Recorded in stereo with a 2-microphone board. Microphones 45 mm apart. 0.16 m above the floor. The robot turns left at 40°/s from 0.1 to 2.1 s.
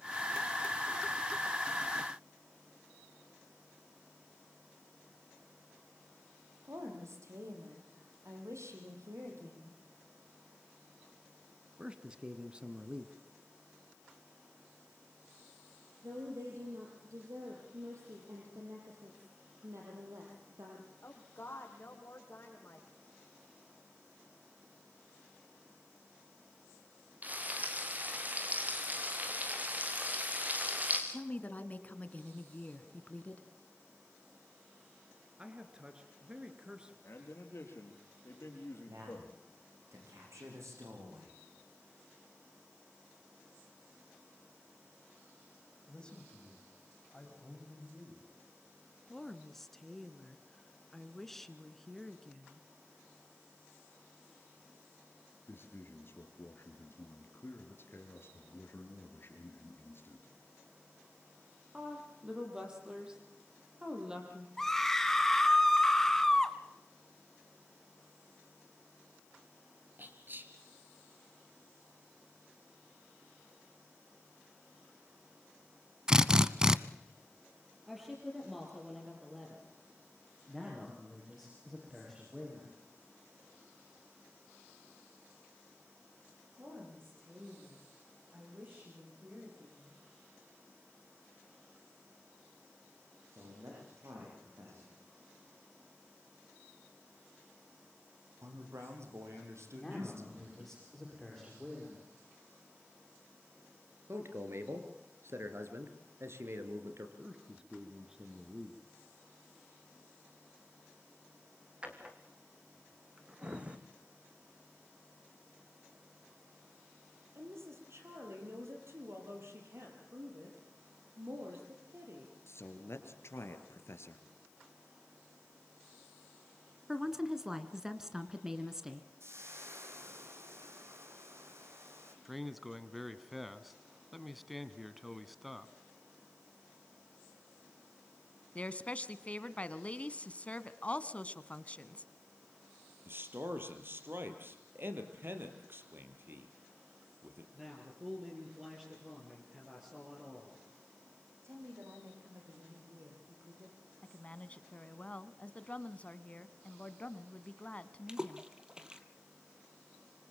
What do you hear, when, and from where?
6.7 s a woman speaking: 75° right (ahead or behind), 5.5 m
11.8 s a man speaking: 20° right (ahead or behind), 1.4 m
16.0 s a woman speaking: 75° right (ahead or behind), 5.5 m
21.0 s a woman speaking: 45° left (ahead or behind), 6 m
27.2 s frying: 30° right (ahead or behind), 4 m
31.1 s a woman speaking: 30° left (ahead or behind), 2 m
35.4 s a man speaking: 20° right (ahead or behind), 2.5 m
37.0 s a man speaking: 65° left (ahead or behind), 4.5 m
38.9 s a man speaking: 80° right, 9.5 m
45.9 s a man speaking: 20° left (ahead or behind), 6.5 m
49.1 s a woman speaking: 10° left (ahead or behind), 1.6 m
55.5 s a man speaking: 55° left (ahead or behind), 3.5 m
61.7 s a woman speaking: 20° right (ahead or behind), 6 m
64.6 s a scream: 5° left (ahead or behind), 1.9 m
70.0 s whispering: 40° right (ahead or behind), 3.5 m
76.1 s a drill: 15° right (ahead or behind), 0.8 m
77.9 s a woman speaking: 5° right (ahead or behind), 5 m
80.5 s a man speaking: 5° right (ahead or behind), 8 m
86.5 s a woman speaking: 55° right (ahead or behind), 9.5 m
93.2 s a man speaking: 80° right, 9.5 m
98.4 s a man speaking: 65° right (ahead or behind), 5.5 m
99.8 s a man speaking: 5° left (ahead or behind), 8.5 m
104.1 s a man speaking: 60° right (ahead or behind), 3 m
107.2 s a man speaking: 15° right (ahead or behind), 2.5 m
111.8 s a drawer: 20° right (ahead or behind), 2.5 m
117.3 s a woman speaking: 65° right (ahead or behind), 5 m
122.5 s a man speaking: 60° left (ahead or behind), 3 m
126.9 s a woman speaking: 15° right (ahead or behind), 1.8 m
129.2 s frying: 65° right (ahead or behind), 3 m
132.2 s a man speaking: 5° right (ahead or behind), 1.1 m
138.6 s a woman speaking: 25° left (ahead or behind), 1.1 m
143.1 s a man speaking: 50° right (ahead or behind), 3 m
147.5 s a man speaking: 10° right (ahead or behind), 5 m
151.4 s a woman speaking: 55° right (ahead or behind), 7.5 m
154.0 s a woman speaking: 30° left (ahead or behind), 1.1 m
158.1 s a splash: 15° right (ahead or behind), 1.9 m